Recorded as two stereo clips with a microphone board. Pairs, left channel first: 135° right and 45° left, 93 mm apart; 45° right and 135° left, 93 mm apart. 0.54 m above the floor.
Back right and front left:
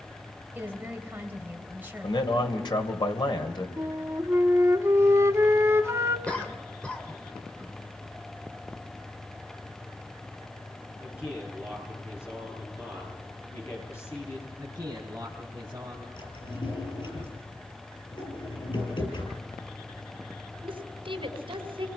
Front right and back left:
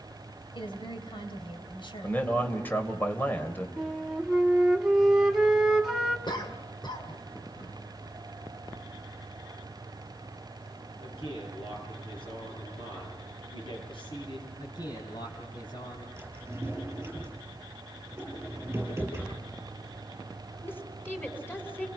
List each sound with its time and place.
0.6 s a woman speaking: 25° right, 3 m
2.0 s a man speaking: 115° right, 2.5 m
3.8 s a flute: 55° left, 1.2 m
6.3 s a cough: 60° right, 2 m
11.0 s a man speaking: 75° right, 9 m
14.6 s a man speaking: 25° right, 3.5 m
16.2 s a drawer: 155° right, 8.5 m
20.6 s a woman speaking: 25° left, 4 m